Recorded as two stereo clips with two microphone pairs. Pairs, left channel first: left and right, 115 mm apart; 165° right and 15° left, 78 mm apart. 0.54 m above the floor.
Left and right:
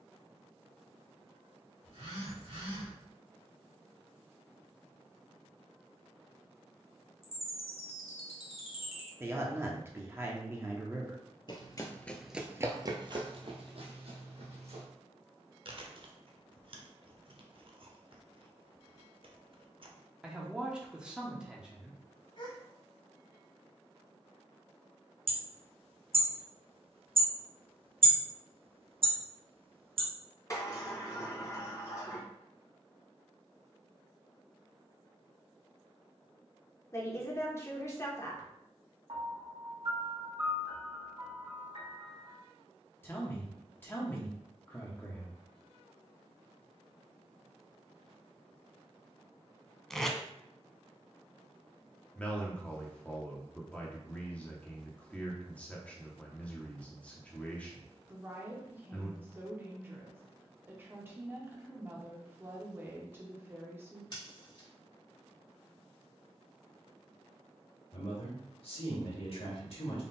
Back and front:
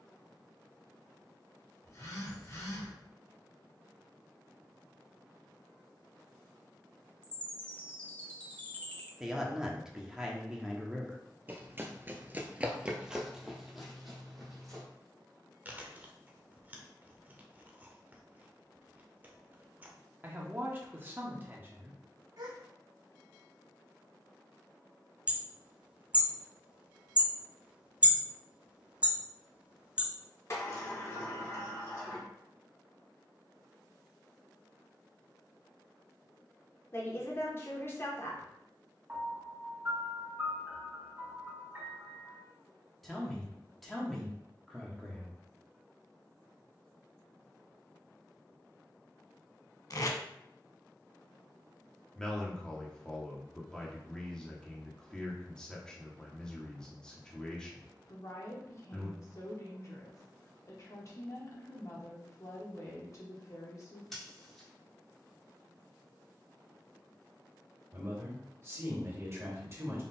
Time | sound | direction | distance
1.8 | a phone buzzing | 125° right | 1.8 m
7.2 | a chime | 120° left | 1.0 m
9.2 | a man speaking | 55° right | 0.7 m
11.5 | running footsteps | 70° left | 0.7 m
15.7 | chewing | 50° right | 0.6 m
20.2 | a man speaking | 10° right | 0.8 m
22.4 | a gasp | 45° left | 1.4 m
25.3 | hammering | 55° right | 0.5 m
30.5 | a sliding door | 145° left | 1.7 m
36.9 | a woman speaking | 145° left | 1.1 m
39.1 | a piano | 50° right | 1.8 m
43.0 | a man speaking | 105° left | 0.8 m
49.9 | tape being pulled | 170° left | 0.6 m
52.1 | a man speaking | 130° left | 0.9 m
58.1 | a woman speaking | 155° right | 1.0 m
64.1 | scissors | 105° left | 1.7 m
67.9 | a man speaking | 65° left | 1.7 m